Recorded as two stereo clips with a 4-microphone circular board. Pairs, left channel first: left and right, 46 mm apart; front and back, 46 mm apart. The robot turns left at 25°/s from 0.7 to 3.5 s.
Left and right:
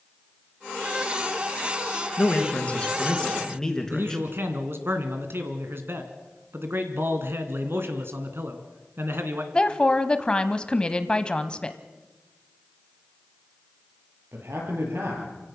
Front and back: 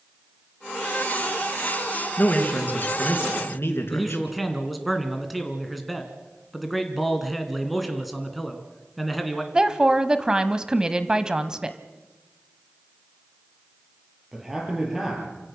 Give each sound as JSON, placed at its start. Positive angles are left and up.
{"t": 2.2, "sound": "a man speaking", "azimuth_deg": 50, "distance_m": 3.5}
{"t": 3.9, "sound": "a man speaking", "azimuth_deg": -90, "distance_m": 2.0}
{"t": 9.5, "sound": "a woman speaking", "azimuth_deg": 130, "distance_m": 1.0}
{"t": 14.3, "sound": "a man speaking", "azimuth_deg": -100, "distance_m": 6.5}